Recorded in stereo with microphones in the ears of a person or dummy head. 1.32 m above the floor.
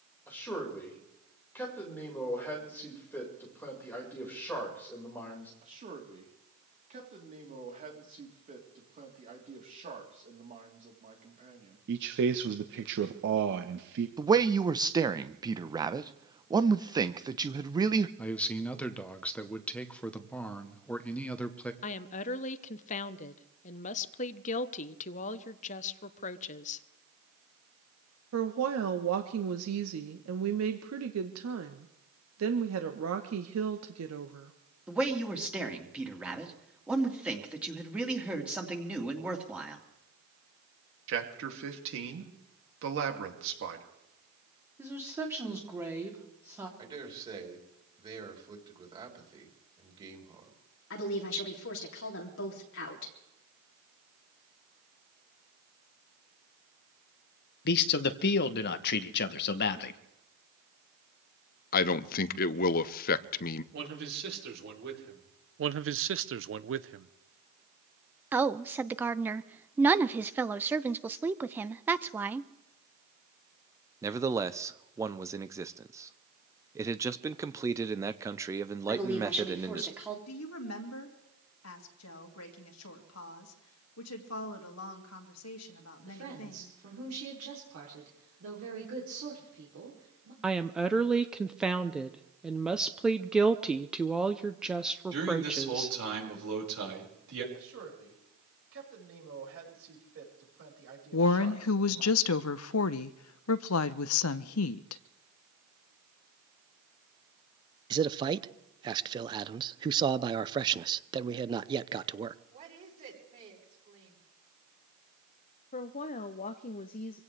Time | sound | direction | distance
0.3 | a man speaking | 15° left (ahead or behind) | 5 m
5.6 | a man speaking | 35° right (ahead or behind) | 3.5 m
11.9 | a man speaking | 65° right (ahead or behind) | 1.0 m
14.2 | a man speaking | 10° right (ahead or behind) | 0.7 m
18.2 | a man speaking | centre (ahead or behind) | 1.0 m
21.8 | a woman speaking | 35° left (ahead or behind) | 0.8 m
28.3 | a woman speaking | 85° right | 1.0 m
34.9 | a man speaking | 10° right (ahead or behind) | 2 m
41.1 | a man speaking | 75° right (ahead or behind) | 2.5 m
44.8 | a woman speaking | 10° right (ahead or behind) | 3 m
46.8 | a man speaking | 30° right (ahead or behind) | 3.5 m
50.9 | a woman speaking | 75° left (ahead or behind) | 3 m
57.6 | a man speaking | 55° left (ahead or behind) | 0.9 m
61.7 | a man speaking | 45° left (ahead or behind) | 0.6 m
63.7 | a man speaking | 65° right (ahead or behind) | 3 m
65.6 | a man speaking | 60° right (ahead or behind) | 0.7 m
68.3 | a woman speaking | 15° right (ahead or behind) | 0.6 m
74.0 | a man speaking | 10° right (ahead or behind) | 0.6 m
78.9 | a woman speaking | 5° right (ahead or behind) | 3 m
80.3 | a woman speaking | 85° left | 2.5 m
86.1 | a woman speaking | 75° right (ahead or behind) | 3.5 m
90.4 | a woman speaking | 10° right (ahead or behind) | 0.5 m
95.1 | a man speaking | 85° right | 5 m
97.5 | a man speaking | 75° right (ahead or behind) | 6 m
101.1 | a woman speaking | 80° left | 0.7 m
107.9 | a man speaking | 30° right (ahead or behind) | 0.7 m
112.5 | a woman speaking | 50° right (ahead or behind) | 6.5 m
115.7 | a woman speaking | 45° left (ahead or behind) | 0.7 m